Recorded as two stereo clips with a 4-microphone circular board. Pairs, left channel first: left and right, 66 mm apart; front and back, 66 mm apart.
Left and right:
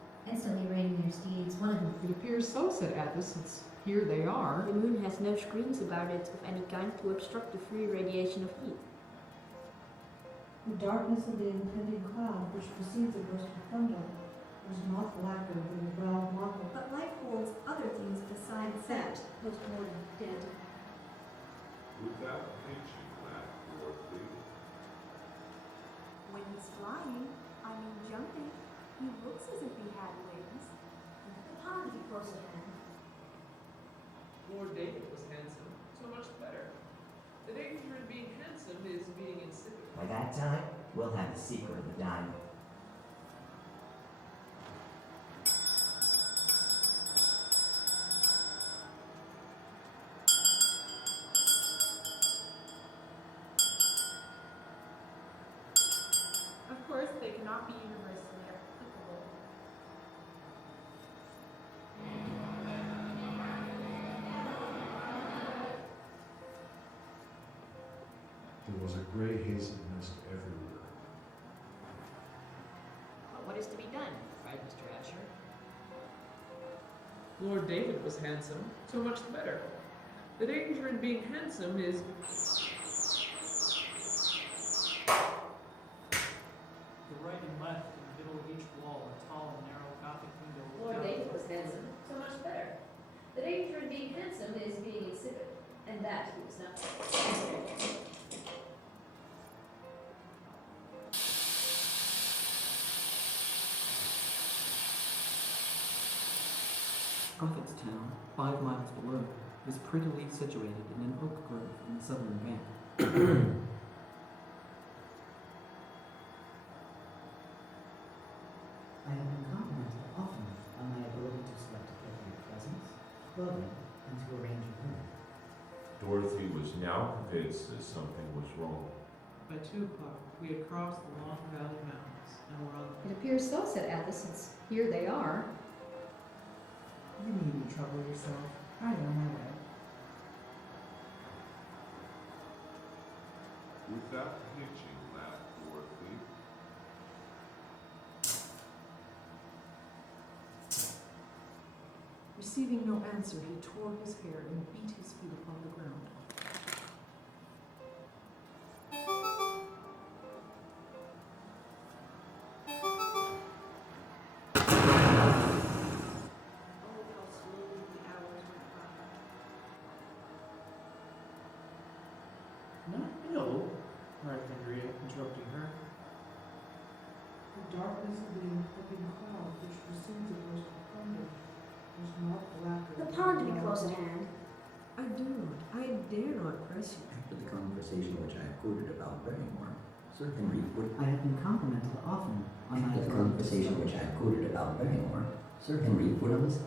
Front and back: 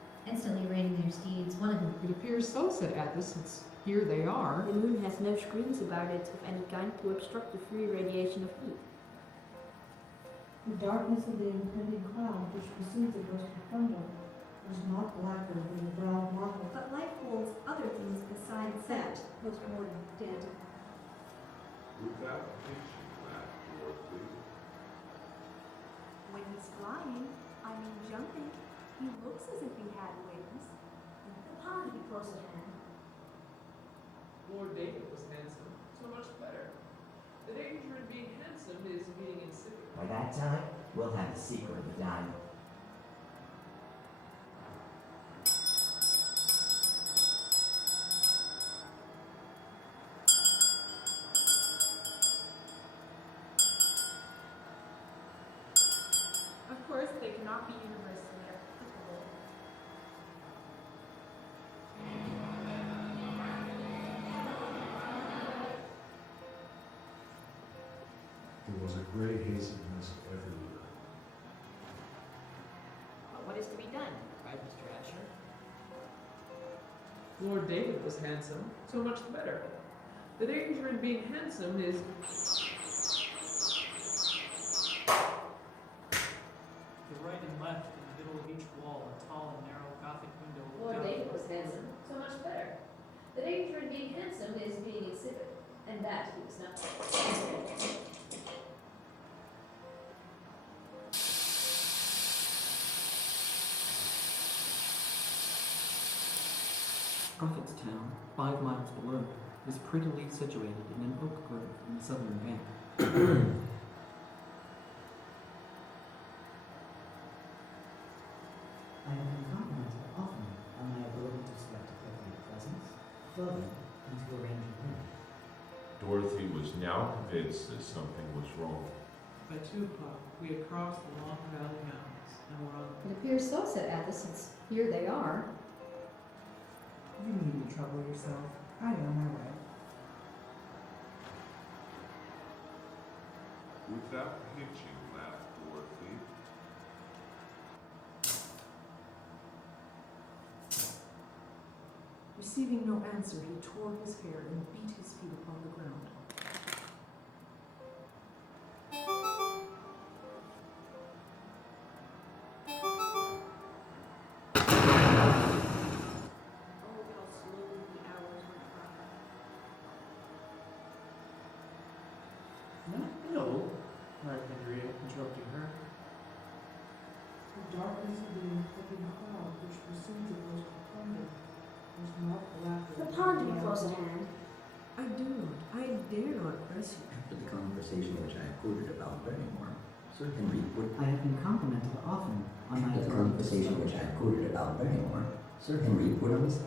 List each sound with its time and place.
0.2 s a woman speaking: 95° right, 1.9 m
2.0 s a woman speaking: 50° right, 1.0 m
4.6 s a woman speaking: 160° right, 1.2 m
10.7 s a woman speaking: 170° left, 3.5 m
16.7 s a woman speaking: 125° left, 2 m
18.6 s a woman speaking: 175° right, 2.5 m
22.0 s a man speaking: straight behind, 3 m
26.3 s a woman speaking: 115° left, 1.3 m
31.4 s a woman speaking: 155° right, 2.5 m
34.5 s a woman speaking: 175° right, 3 m
39.9 s a man speaking: 150° left, 4 m
45.5 s a bell: 35° right, 0.7 m
50.3 s a bell: straight ahead, 1.3 m
56.7 s a woman speaking: 140° right, 1.3 m
62.0 s a microwave: 65° left, 1.1 m
68.7 s a man speaking: 175° left, 3 m
73.3 s a man speaking: 10° right, 1.1 m
77.4 s a woman speaking: straight behind, 1.9 m
82.2 s an alarm: 105° right, 1.0 m
85.1 s a clap: straight behind, 2.5 m
87.0 s a man speaking: 115° left, 1.6 m
90.8 s a woman speaking: 170° right, 3 m
96.8 s a rattle: 165° left, 3.5 m
101.1 s frying: 20° left, 0.9 m
107.4 s a man speaking: 135° right, 1.2 m
113.0 s throat clearing: 5° right, 1.6 m
119.0 s a man speaking: 165° right, 3 m
126.0 s a man speaking: 110° right, 1.7 m
129.5 s a woman speaking: 20° left, 1.8 m
133.0 s a woman speaking: straight behind, 2 m
137.2 s a woman speaking: 140° left, 3 m
143.9 s a man speaking: 90° left, 1.2 m
148.2 s crumpling: 60° left, 1.5 m
152.4 s a woman speaking: 20° left, 1.4 m
156.3 s a pop: 135° left, 0.6 m
158.9 s a ringtone: 135° left, 0.6 m
164.6 s an explosion: 60° right, 0.6 m
166.8 s a woman speaking: 30° left, 1.5 m
172.9 s a woman speaking: 145° left, 1.7 m
177.6 s a woman speaking: 170° right, 2.5 m
183.0 s a woman speaking: 170° right, 2.5 m
185.0 s a woman speaking: 150° left, 1.4 m
187.1 s a man speaking: 60° right, 1.7 m
191.0 s a man speaking: 130° left, 1.1 m
192.8 s a man speaking: 155° left, 3.5 m